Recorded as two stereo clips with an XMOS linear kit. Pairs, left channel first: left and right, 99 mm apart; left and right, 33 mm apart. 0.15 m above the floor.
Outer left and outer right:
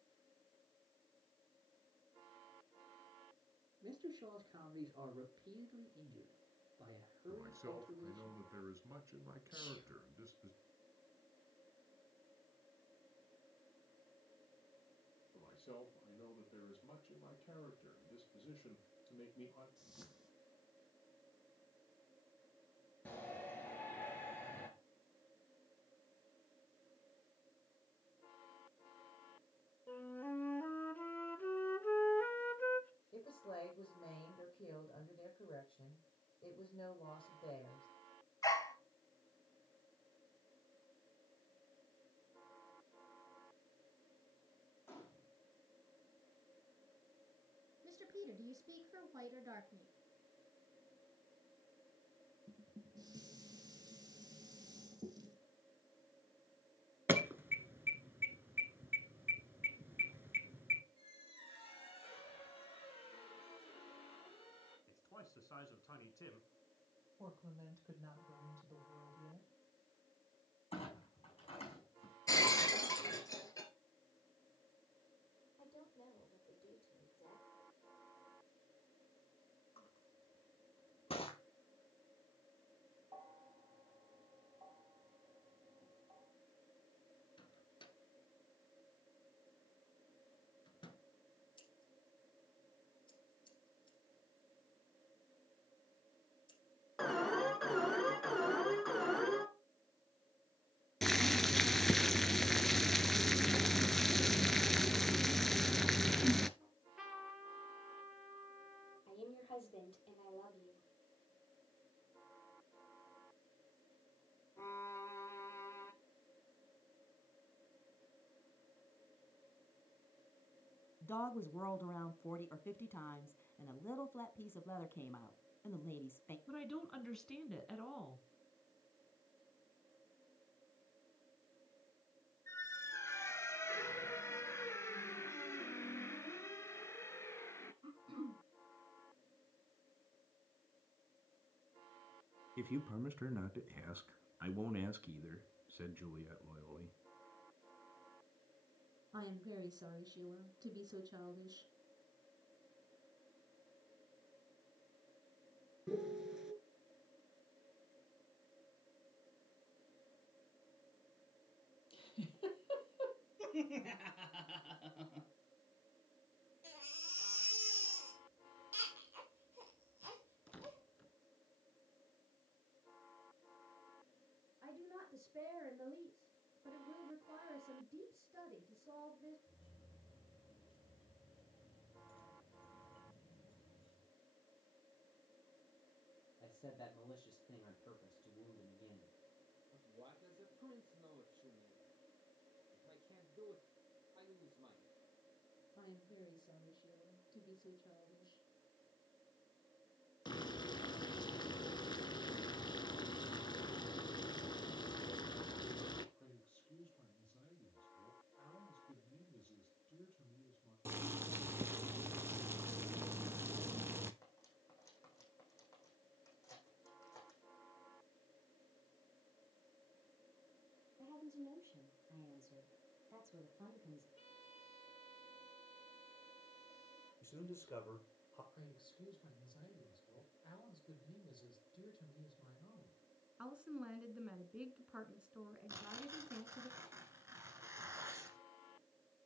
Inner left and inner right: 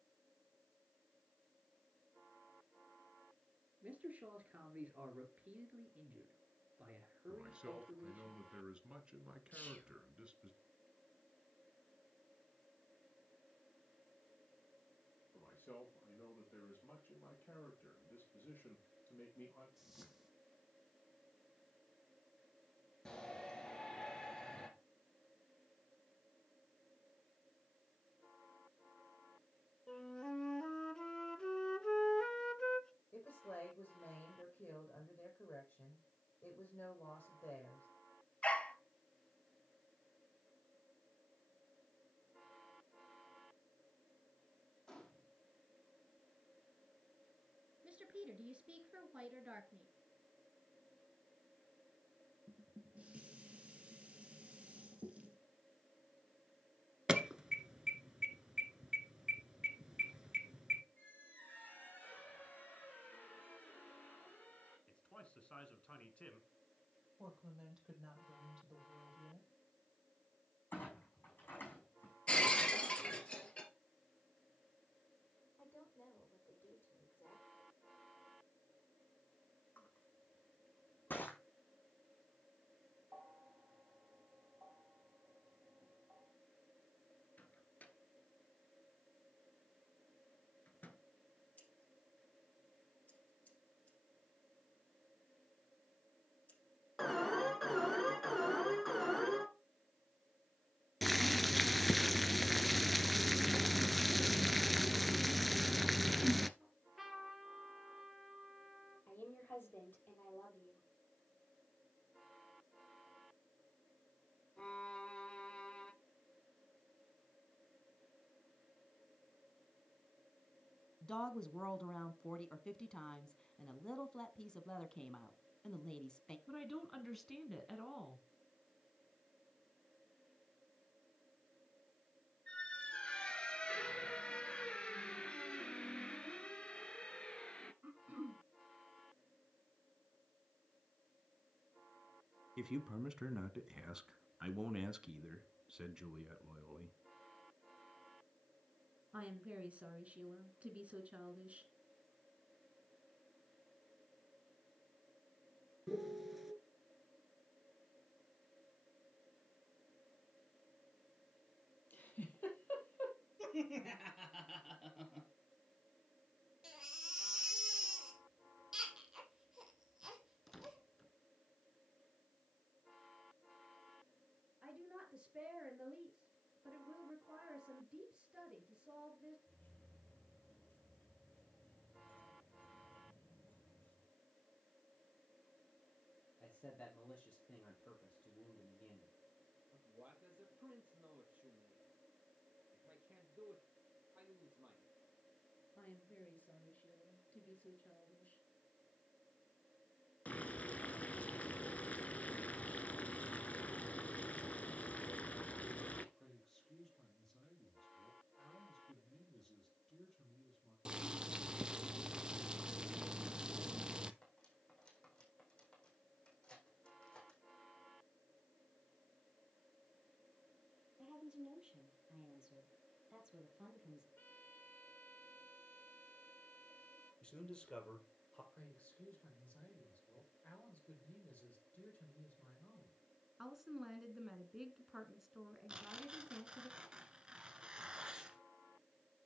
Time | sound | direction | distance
3.8 | a man speaking | 45° right (ahead or behind) | 2.5 m
7.3 | a man speaking | 30° right (ahead or behind) | 2.0 m
9.5 | whispering | 55° left (ahead or behind) | 3.5 m
15.3 | a man speaking | 80° left | 5 m
19.8 | a whoosh | 5° right (ahead or behind) | 2 m
23.1 | a shout | 15° left (ahead or behind) | 2.5 m
29.9 | a flute | 20° left (ahead or behind) | 0.5 m
33.1 | a woman speaking | 65° left (ahead or behind) | 5 m
38.4 | a dog barking | 35° left (ahead or behind) | 1.3 m
44.9 | a gunshot | 25° left (ahead or behind) | 3 m
47.8 | a woman speaking | 35° right (ahead or behind) | 2.0 m
52.5 | dishes clattering | 40° right (ahead or behind) | 2 m
57.1 | an alarm | 20° right (ahead or behind) | 1.3 m
61.0 | a squeak | 80° left | 5.5 m
64.9 | a man speaking | 35° left (ahead or behind) | 2.0 m
67.2 | a woman speaking | 30° right (ahead or behind) | 4.5 m
70.7 | a clunk | 85° left | 6 m
72.3 | breaking glass | 35° left (ahead or behind) | 2 m
75.6 | a woman speaking | 80° left | 5.5 m
79.8 | crushing | 75° left (ahead or behind) | 2 m
83.1 | a bell | 40° right (ahead or behind) | 3 m
87.4 | a microwave | 55° left (ahead or behind) | 1.6 m
91.6 | scissors | 55° left (ahead or behind) | 4.5 m
97.0 | an alarm | 5° left (ahead or behind) | 1.7 m
101.0 | boiling | 5° left (ahead or behind) | 0.6 m
106.6 | a trumpet | 5° right (ahead or behind) | 3.5 m
109.1 | a woman speaking | 75° left (ahead or behind) | 6 m
114.6 | a violin | 30° left (ahead or behind) | 1.0 m
121.0 | a woman speaking | 25° left (ahead or behind) | 1.1 m
126.5 | a woman speaking | 5° left (ahead or behind) | 1.2 m
132.5 | a squeak | 30° left (ahead or behind) | 0.6 m
137.8 | throat clearing | 55° right (ahead or behind) | 2 m
142.6 | a man speaking | 20° right (ahead or behind) | 1.0 m
149.1 | a woman speaking | 45° right (ahead or behind) | 2 m
155.9 | a piano | 5° right (ahead or behind) | 1.1 m
161.9 | a giggle | 65° left (ahead or behind) | 3 m
163.4 | laughter | 5° right (ahead or behind) | 3 m
166.6 | a baby crying | 20° right (ahead or behind) | 3 m
170.5 | tearing paper | 10° left (ahead or behind) | 1.7 m
174.6 | a woman speaking | 30° right (ahead or behind) | 3.5 m
179.5 | keys jangling | 65° left (ahead or behind) | 2.5 m
186.4 | a man speaking | 50° left (ahead or behind) | 3.5 m
189.7 | a man speaking | 50° right (ahead or behind) | 3.5 m
195.8 | a woman speaking | 50° left (ahead or behind) | 2.5 m
200.2 | boiling | 50° left (ahead or behind) | 0.8 m
206.2 | a man speaking | 10° left (ahead or behind) | 3.5 m
210.8 | boiling | 25° right (ahead or behind) | 0.7 m
214.2 | cutlery clinking | 35° left (ahead or behind) | 4.5 m
221.0 | a woman speaking | 30° right (ahead or behind) | 4 m
224.2 | a violin | 90° left | 5.5 m
227.2 | a man speaking | 25° left (ahead or behind) | 3.5 m
228.5 | a man speaking | 55° left (ahead or behind) | 5 m
233.4 | a woman speaking | 10° right (ahead or behind) | 2.0 m
235.7 | tearing paper | 30° right (ahead or behind) | 1.6 m